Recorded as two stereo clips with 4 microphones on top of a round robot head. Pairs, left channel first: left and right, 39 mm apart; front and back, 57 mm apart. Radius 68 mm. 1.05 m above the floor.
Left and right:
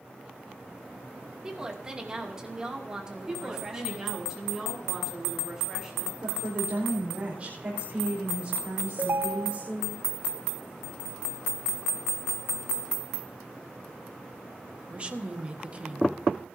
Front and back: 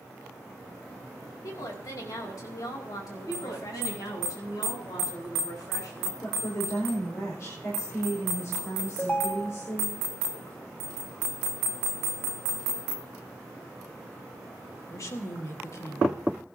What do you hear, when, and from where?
1.4 s a woman speaking: 20° right, 2.5 m
3.3 s a woman speaking: 10° right, 8.5 m
6.2 s a woman speaking: 35° right, 4.5 m
9.0 s a ringtone: 65° right, 0.7 m
14.9 s a woman speaking: 30° right, 1.6 m